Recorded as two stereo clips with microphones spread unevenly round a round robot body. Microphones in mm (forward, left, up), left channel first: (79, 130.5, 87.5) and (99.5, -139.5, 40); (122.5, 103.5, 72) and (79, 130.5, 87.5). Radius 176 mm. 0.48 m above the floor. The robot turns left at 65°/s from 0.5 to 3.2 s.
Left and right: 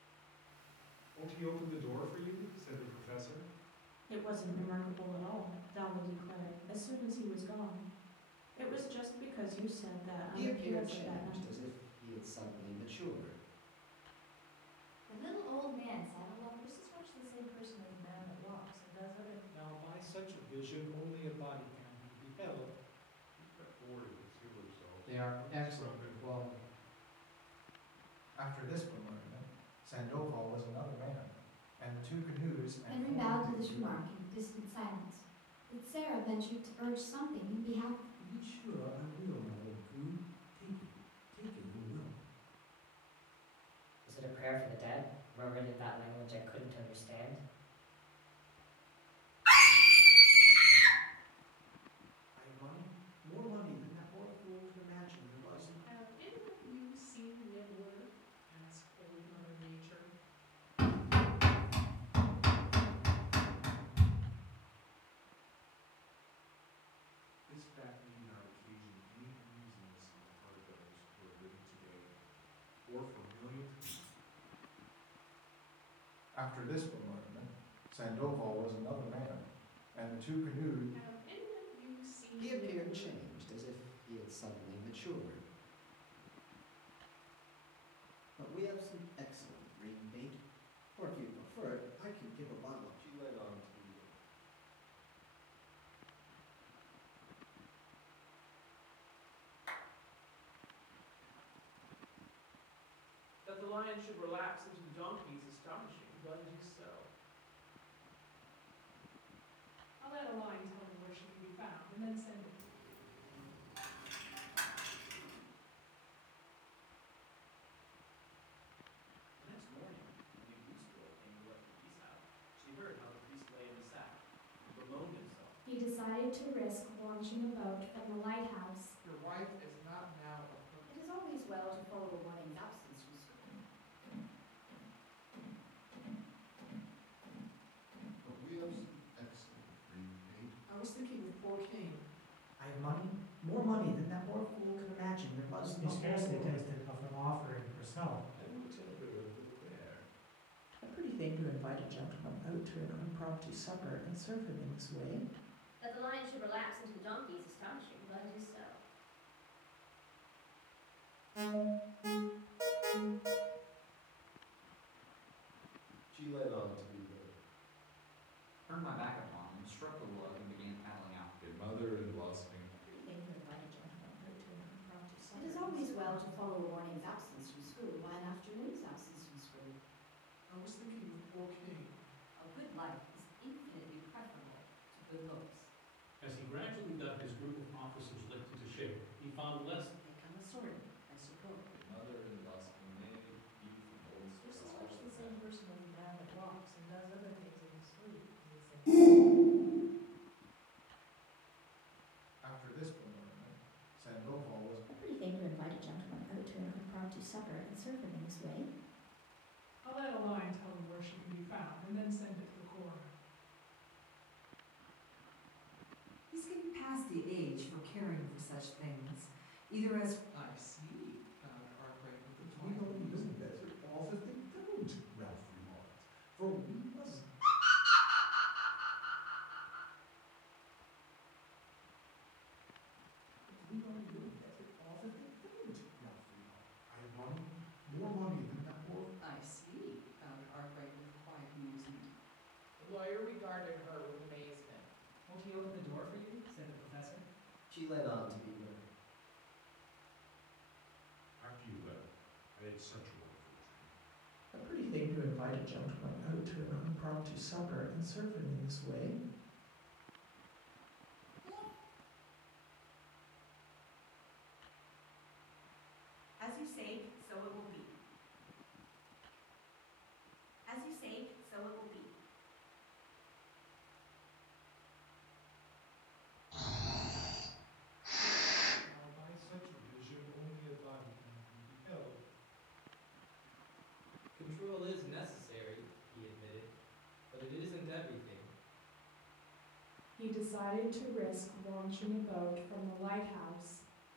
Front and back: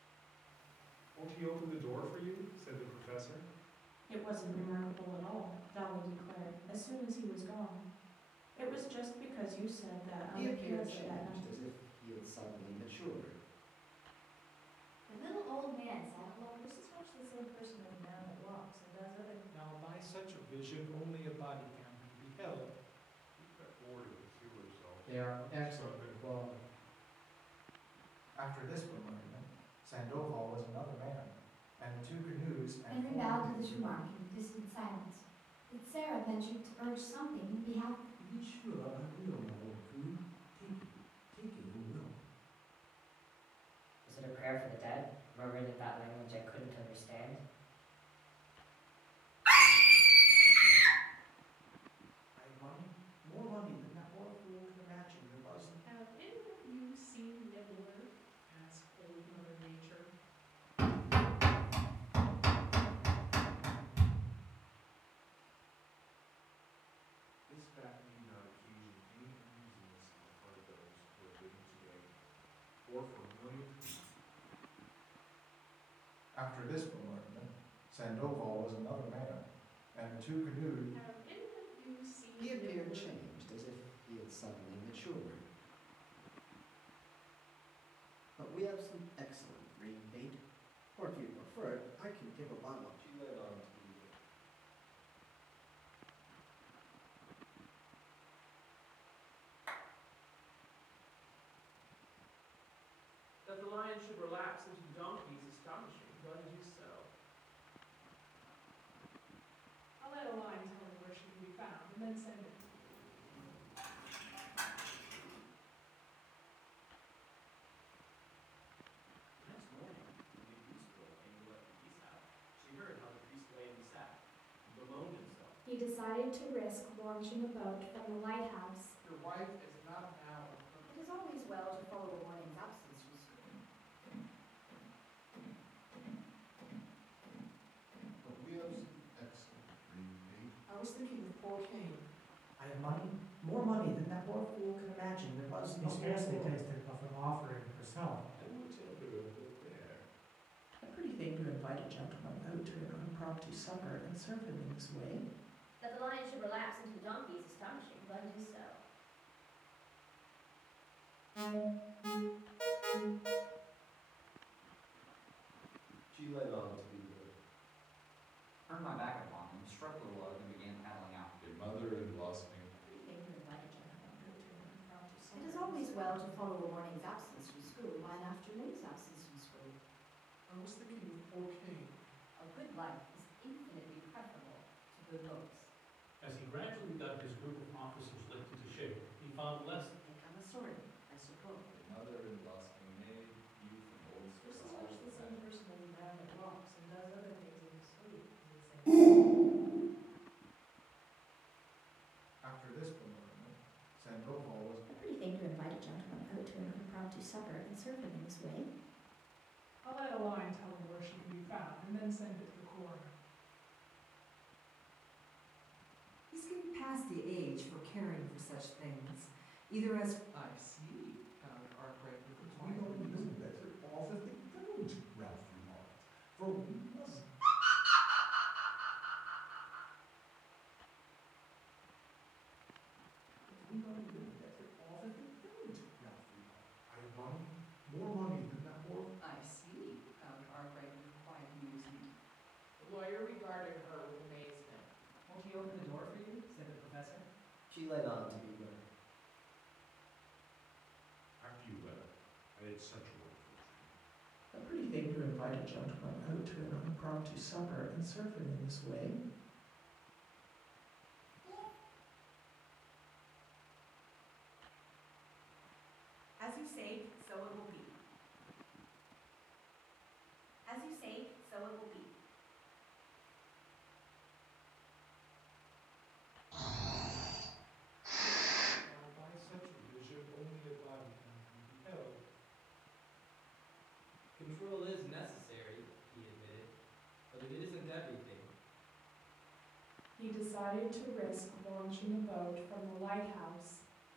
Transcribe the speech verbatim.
Won't he open the door for you? Said the professor. It wasn't remarkable at all, Dolly declared, as soon as he was gone. It was just because you said that on the piazza that night. As if he had suddenly matured. The little old man sat alone just as much the same person as the man that walks and does other things. Now, by such a vision, only a body can be beheld. Keep that board and see yourself. They are excellent. Well, after this memorial, Sandoval was another man, and the two canoes. And Henry bowed to this remark in distant silence. But Sarah ventured to urge something in behalf of him. Be sure I will, my old crew. Take it. Take it, we will. Was it a prayer for the dead, murmured in that language I couldn't understand? I have money, more money than that poor fool could imagine there wasn't. Have any of you seen Nibbler? Asked old Mother Nature. This fact need not occasion any uneasiness on the part of those who are living today, or for millions. After this bombardment, Sandoval was another man, and the two canoes. Have any of you seen He appeared changed, as if he had suddenly matured. But we have some excellent green bait, or if you prefer it, I can give a bottle. She led on to you. That the lion should relapse into the donkey is astonishing, but it is so. I'll let a lion tell me where she can be found, and then send it. The next morning, the new goose girl came to let the geese out. She heard how the priest lay in the sack, and bemoaned himself. He decided to risk launching a boat from the lighthouse. Your wife is not now. It is always well to follow a warning's absence from school. But we have some excellent green bait. I was thinking of poor Cain. I have money, more money than that poor fool could imagine. There was no. He scarcely tasted of an offering herself. I will tell her of the bear. A pretty thing to invite a gentleman out to an impromptu supper and serve him in this way. That the lion should relapse into the donkey is astonishing, but it is so. She led on to be good. Turned my back upon him, struck the lug, and began paddling out. Your mother and blossoming. It is always well to follow a morning's absence from school by an afternoon's absence from school. I was thinking of poor Cain. A good life is infinitely preferable to good looks. As he gradually got his group of officers licked into shape, he found less. Become a sword. I suppose. Mother and blossoming maid, youth and old. Just as much the same person as the man that walks and does other things in his sleep. After this bombardment, Sandoval was a pretty thing to invite a gentleman out to an impromptu supper and serve him in this way. I'll let a lion tell him where she can be found, and then send it to the coroner. He's getting past the age for caring for such things. Either as I see, found Arkwright with the we don't live better off if they don't, Ralph remarked. For we must. We don't live better off if they don't, Ralph remarked. I have money, more money than that poor. I see, found Arkwright with quiet amusement. The lawyer regarded her with amazement. Won't he open the door for you? Said the professor. She led on to be good. After you left, I had such a wonderful dream. A pretty thing to invite a gentleman out to an impromptu supper and serve him in this way. As you say, so it will be. As you say, so it will be. Control is necessary, he admitted, but it isn't everything. He decided to risk launching a boat from the lighthouse.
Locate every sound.
1.1 s a man speaking: 170° right, 1.1 m; by 3.5 s 55° left, 1.1 m
4.1 s a woman speaking: 65° left, 1.6 m
10.3 s a man speaking: 35° right, 1.0 m
15.1 s a woman speaking: 120° left, 1.7 m
16.6 s a woman speaking: 100° left, 0.9 m
19.5 s a man speaking: 25° left, 0.8 m
23.4 s a man speaking: 130° left, 1.3 m
25.1 s a man speaking: 150° right, 0.8 m
28.4 s a man speaking: 130° left, 1.2 m
32.9 s a woman speaking: 155° right, 1.5 m
38.2 s a man speaking: 50° left, 1.1 m
44.1 s a man speaking: 125° right, 0.9 m
49.5 s a scream: 80° left, 1.3 m
52.4 s a man speaking: 115° right, 0.8 m
55.9 s a woman speaking: 90° left, 1.0 m
60.8 s hammering: 155° left, 1.6 m
67.5 s a man speaking: 55° right, 1.0 m
73.8 s a clunk: 140° left, 1.7 m
76.3 s a man speaking: 120° right, 0.7 m
80.9 s a woman speaking: 145° right, 1.3 m
82.4 s a man speaking: 15° right, 0.7 m
88.4 s a man speaking: 40° left, 0.7 m
93.0 s a man speaking: 20° right, 0.8 m
99.7 s a clap: 100° left, 1.0 m
103.5 s a woman speaking: 115° right, 1.6 m
110.0 s a woman speaking: 140° left, 1.5 m
112.6 s a dropped coin: 120° right, 0.9 m
119.4 s a man speaking: 140° right, 1.3 m
125.7 s a woman speaking: 65° left, 1.8 m
129.0 s a woman speaking: 70° right, 1.0 m
130.9 s a woman speaking: 145° right, 1.1 m
133.4 s a rattle: 145° right, 1.3 m
138.2 s a man speaking: 140° left, 1.7 m
140.7 s a woman speaking: 160° left, 1.7 m
142.6 s a man speaking: 125° left, 1.1 m
145.8 s a man speaking: 125° left, 0.9 m
148.3 s a man speaking: 75° right, 1.0 m
150.8 s a woman speaking: 55° right, 0.7 m
155.8 s a woman speaking: 155° left, 1.8 m
161.3 s an alarm: 30° right, 0.6 m
166.1 s a man speaking: 85° left, 1.3 m
168.7 s a man speaking: 75° right, 1.3 m
171.4 s a man speaking: 30° right, 0.8 m
172.7 s a woman speaking: 80° right, 0.9 m
175.3 s a woman speaking: 25° left, 1.5 m
180.5 s a woman speaking: 80° left, 1.5 m
182.4 s a man speaking: 165° left, 1.6 m
186.2 s a man speaking: 160° right, 1.4 m
190.0 s a woman speaking: 55° right, 1.4 m
191.7 s a man speaking: 170° left, 0.7 m
194.4 s a woman speaking: 75° right, 1.3 m
198.9 s a shout: 70° left, 0.9 m
202.4 s a man speaking: 175° left, 1.1 m
204.9 s a woman speaking: 25° left, 0.9 m
209.8 s a woman speaking: 145° left, 1.9 m
216.3 s a woman speaking: 35° left, 1.5 m
220.3 s a woman speaking: 95° left, 0.8 m
222.4 s a man speaking: 125° right, 1.0 m
227.4 s a scream: 80° left, 1.6 m
233.5 s a man speaking: 60° left, 1.7 m
236.9 s a man speaking: 65° left, 1.7 m
239.2 s a woman speaking: 10° left, 1.2 m
242.8 s a woman speaking: 75° right, 0.9 m
245.3 s a man speaking: 125° right, 1.4 m
247.7 s a man speaking: 85° left, 1.0 m
251.4 s a man speaking: 145° left, 1.5 m
254.5 s a woman speaking: 80° right, 1.1 m
261.4 s a child speaking: 20° right, 0.6 m
266.4 s a woman speaking: 100° left, 0.9 m
270.7 s a woman speaking: 65° left, 1.5 m
276.5 s snoring: 150° left, 1.9 m
278.8 s a man speaking: 120° left, 1.6 m
284.4 s a man speaking: 25° right, 1.4 m
290.2 s a woman speaking: 70° right, 1.3 m